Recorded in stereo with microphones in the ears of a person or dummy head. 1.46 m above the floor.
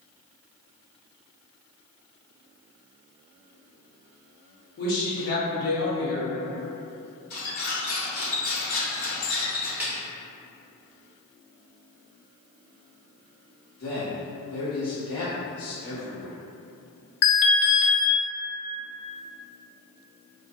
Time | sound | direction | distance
4.8 | a woman speaking | 55° left (ahead or behind) | 1.0 m
7.3 | a squeak | 45° left (ahead or behind) | 1.3 m
9.8 | a snare drum | 10° right (ahead or behind) | 0.5 m
13.8 | a man speaking | 70° left (ahead or behind) | 0.8 m
17.2 | an alarm | 60° left (ahead or behind) | 0.6 m